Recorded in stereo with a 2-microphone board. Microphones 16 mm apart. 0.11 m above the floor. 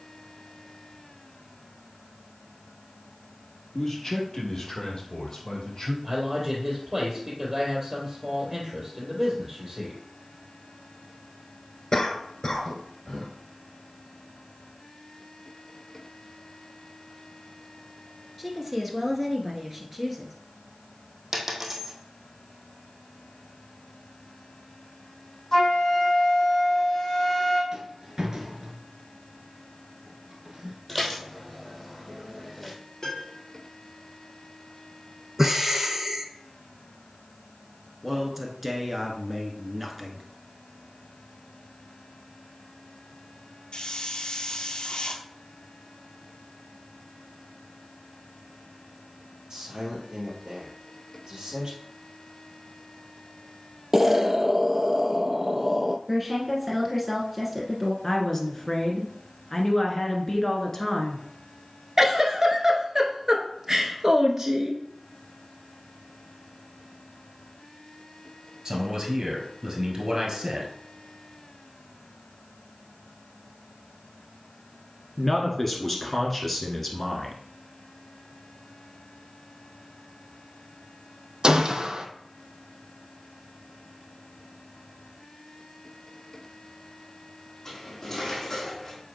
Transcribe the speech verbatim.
Who's checked in his transports by the church? I lodge at his place because I have some small interest in the business, you see. She can see as well as anybody if she chooses. Well, today I've made nothing. Silent thing up there. It's essential. Grushenka settled herself just at the door. I wasn't afraid. I knew I had him beat all the time. Oh, gee. Someone was here, listening to what I said. None of this was conscious in his mind.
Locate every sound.
3.7 s a man speaking: 20° left (ahead or behind), 2.5 m; by 5.9 s 35° left (ahead or behind), 4 m
6.0 s a man speaking: 15° right (ahead or behind), 3 m
11.9 s a cough: 40° left (ahead or behind), 1.5 m
18.4 s a woman speaking: 10° right (ahead or behind), 1.5 m
21.3 s a dropped coin: 15° right (ahead or behind), 1.8 m
25.5 s a flute: 25° left (ahead or behind), 3.5 m
27.7 s a rattle: 30° right (ahead or behind), 1.4 m
30.9 s dishes clattering: centre (ahead or behind), 2.5 m
33.0 s a piano: 30° left (ahead or behind), 2 m
35.4 s breathing: 25° right (ahead or behind), 0.9 m
38.0 s a man speaking: 5° right (ahead or behind), 1.4 m
43.7 s a hiss: 65° left (ahead or behind), 0.9 m
49.5 s a man speaking: 40° right (ahead or behind), 2.5 m
53.9 s an explosion: 25° right (ahead or behind), 0.5 m
56.1 s a woman speaking: 10° right (ahead or behind), 1.2 m
58.0 s a woman speaking: 20° left (ahead or behind), 1.5 m
62.0 s a giggle: 25° right (ahead or behind), 1.1 m
68.7 s a man speaking: 40° right (ahead or behind), 1.8 m
75.2 s a man speaking: 15° left (ahead or behind), 1.2 m
81.4 s a gunshot: 45° right (ahead or behind), 0.8 m
87.7 s cutlery clinking: 20° left (ahead or behind), 3 m